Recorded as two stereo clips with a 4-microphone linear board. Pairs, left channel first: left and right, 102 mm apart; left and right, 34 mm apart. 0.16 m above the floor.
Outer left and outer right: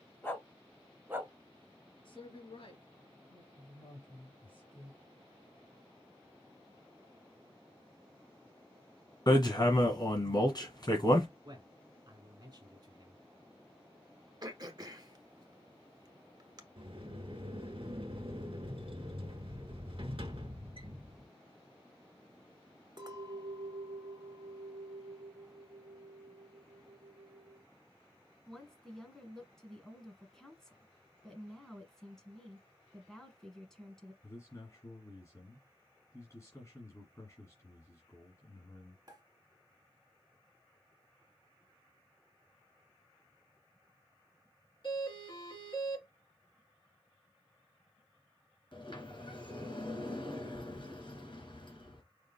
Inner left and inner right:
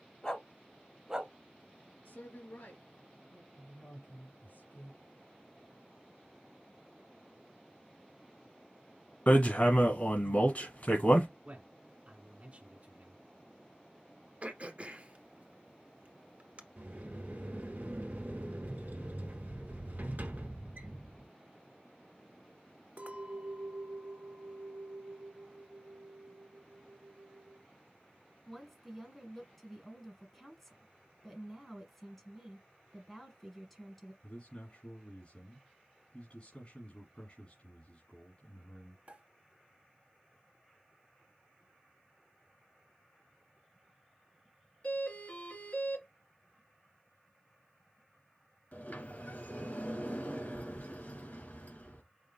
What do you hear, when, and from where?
0.2 s a dog barking: 25° left (ahead or behind), 1.1 m; by 1.3 s 30° right (ahead or behind), 1.1 m
2.0 s a woman speaking: 55° left (ahead or behind), 2 m
3.5 s a woman speaking: 60° left (ahead or behind), 4 m
9.3 s hammering: 45° left (ahead or behind), 1.8 m
11.4 s a man speaking: 45° right (ahead or behind), 1.3 m
14.4 s throat clearing: 40° right (ahead or behind), 0.9 m
16.8 s a sliding door: 60° right (ahead or behind), 1.3 m
23.0 s a clink: 45° right (ahead or behind), 1.4 m
28.5 s a woman speaking: 5° left (ahead or behind), 1.2 m
34.2 s a man speaking: 30° left (ahead or behind), 2.5 m
39.1 s a pop: 40° right (ahead or behind), 1.2 m
44.8 s a doorbell: 55° left (ahead or behind), 2.5 m
48.7 s a sliding door: 55° left (ahead or behind), 1.8 m